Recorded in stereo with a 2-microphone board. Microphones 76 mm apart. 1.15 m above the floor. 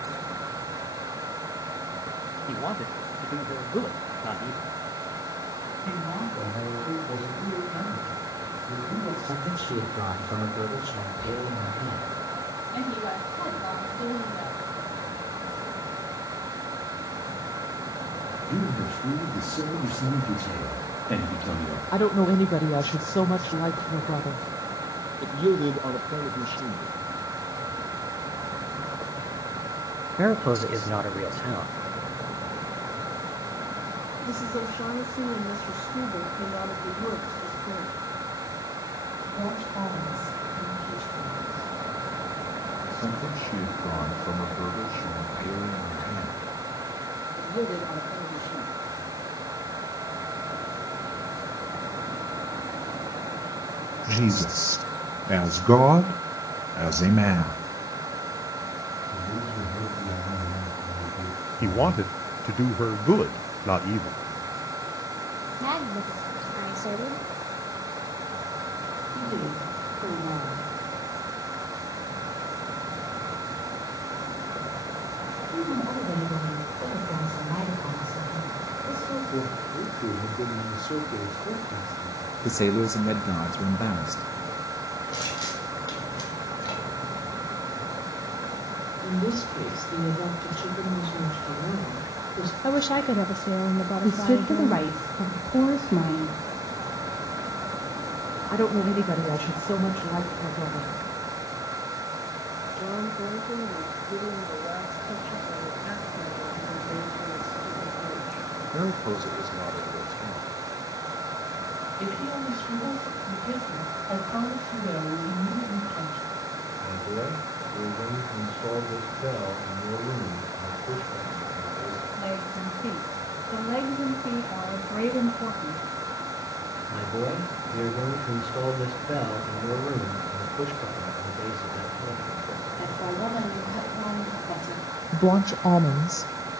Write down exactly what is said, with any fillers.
He wanted to do her good, not evil. He wanted her to do everything, to do something she had done from her original day in her head. And he went headlong doing that. You have freed the soul of San Mateo, and Antonio. I don't know anybody else who's so much like your brother. It yielded on a point of machinery. Mariposa is not a real town. Missus O'Shaughnessy and Mister Struble came out of the woods this morning. George Collins and Peach Flowers. Something she had drawn from a burger she was carrying in her hand. It yielded on a point of machinery. Jesus, as God, as a man. He wanted to do her good, not evil. Magnificent, I asserted. He did, for a while. Even everybody believed there was going some light upon the system. This so-called victory had been in the circular forecasting. The sailors and red guards were embarrassed. In this case, the event that should have been most to learn was... I wish I could have a sail in the butterfly. He stood for the rights of the poorest mind. I don't know anybody else who's so much like my brother. John Thornton was giving the last touches on the accident of the stupid bridge. Mariposa is not a real town. If he only scrupled forgiveness, Arcana Fidel was immediately punished. Andrea, we're going to install this bell in your room on a push button. Legs and feet. The legs and feet are of great importance. My boy, we are going to install this bell in your room on a push button at the base of that telephone pole. And for a woman, you cut one button. Blanche almonds.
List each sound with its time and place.
2.5 s a man speaking: 35° left (ahead or behind), 1.6 m
5.8 s a man speaking: 5° left (ahead or behind), 5 m
9.2 s a man speaking: 70° right (ahead or behind), 3 m
12.7 s a woman speaking: 80° left, 6.5 m
18.5 s a man speaking: 25° left (ahead or behind), 2.5 m
21.9 s a woman speaking: 70° left (ahead or behind), 1.0 m
25.2 s a man speaking: 85° right, 1.0 m
30.2 s a man speaking: 25° right (ahead or behind), 0.7 m
34.2 s a woman speaking: 50° left (ahead or behind), 1.8 m
39.3 s a woman speaking: 15° left (ahead or behind), 6 m
43.0 s a man speaking: 45° left (ahead or behind), 1.5 m
47.4 s a man speaking: 45° left (ahead or behind), 2 m
54.1 s a man speaking: 40° right (ahead or behind), 1.0 m
59.1 s a man speaking: 10° left (ahead or behind), 6.5 m
61.6 s a man speaking: 40° left (ahead or behind), 0.6 m
65.6 s a woman speaking: 50° right (ahead or behind), 1.4 m
69.2 s a woman speaking: 75° right (ahead or behind), 4 m
75.5 s a woman speaking: 25° right (ahead or behind), 5 m
79.3 s a man speaking: 70° left (ahead or behind), 2.5 m
82.4 s a man speaking: 45° left (ahead or behind), 0.8 m
85.1 s crushing: 65° left (ahead or behind), 5 m
89.0 s a woman speaking: 85° left, 3 m
92.6 s a woman speaking: 65° left (ahead or behind), 0.9 m
94.0 s a woman speaking: 45° left (ahead or behind), 1.2 m
98.5 s a woman speaking: 30° left (ahead or behind), 1.6 m
102.8 s a woman speaking: 10° right (ahead or behind), 1.8 m
108.7 s a man speaking: 65° right (ahead or behind), 1.6 m
112.0 s a woman speaking: 10° left (ahead or behind), 6.5 m
116.8 s a man speaking: 5° left (ahead or behind), 3.5 m
122.2 s a woman speaking: 35° left (ahead or behind), 2 m
126.9 s a man speaking: 5° right (ahead or behind), 3 m
132.8 s a woman speaking: 75° left (ahead or behind), 3 m
135.1 s a woman speaking: 50° left (ahead or behind), 0.9 m